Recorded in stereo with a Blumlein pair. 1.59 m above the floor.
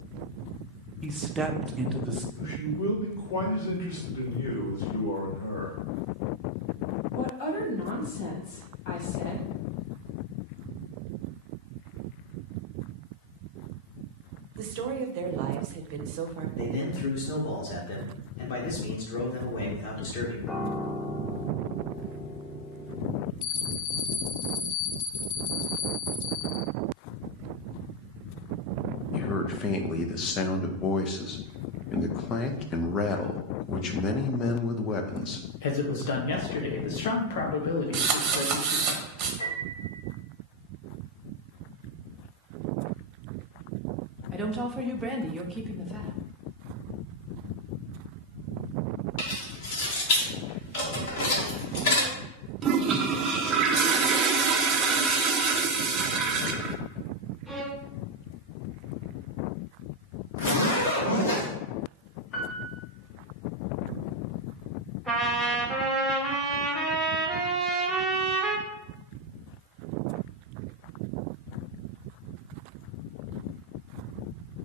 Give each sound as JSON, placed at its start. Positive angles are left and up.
{"t": 1.0, "sound": "a man speaking", "azimuth_deg": -10, "distance_m": 0.8}
{"t": 2.4, "sound": "a man speaking", "azimuth_deg": 60, "distance_m": 1.9}
{"t": 7.1, "sound": "a woman speaking", "azimuth_deg": 50, "distance_m": 1.8}
{"t": 14.6, "sound": "a woman speaking", "azimuth_deg": -45, "distance_m": 0.8}
{"t": 16.6, "sound": "a man speaking", "azimuth_deg": 50, "distance_m": 1.5}
{"t": 20.5, "sound": "a piano", "azimuth_deg": 20, "distance_m": 0.7}
{"t": 23.4, "sound": "a bell", "azimuth_deg": 40, "distance_m": 0.6}
{"t": 29.1, "sound": "a man speaking", "azimuth_deg": 30, "distance_m": 0.8}
{"t": 35.6, "sound": "a man speaking", "azimuth_deg": 55, "distance_m": 0.6}
{"t": 37.9, "sound": "a drill", "azimuth_deg": -35, "distance_m": 1.0}
{"t": 39.4, "sound": "a piano", "azimuth_deg": 65, "distance_m": 1.3}
{"t": 44.3, "sound": "a woman speaking", "azimuth_deg": -10, "distance_m": 1.0}
{"t": 49.2, "sound": "keys jangling", "azimuth_deg": 55, "distance_m": 1.6}
{"t": 52.6, "sound": "a toilet flushing", "azimuth_deg": -30, "distance_m": 0.7}
{"t": 57.5, "sound": "a violin", "azimuth_deg": 5, "distance_m": 0.9}
{"t": 60.4, "sound": "a zipper", "azimuth_deg": 70, "distance_m": 1.8}
{"t": 62.3, "sound": "a piano", "azimuth_deg": 30, "distance_m": 1.1}
{"t": 65.1, "sound": "a trumpet", "azimuth_deg": -5, "distance_m": 1.3}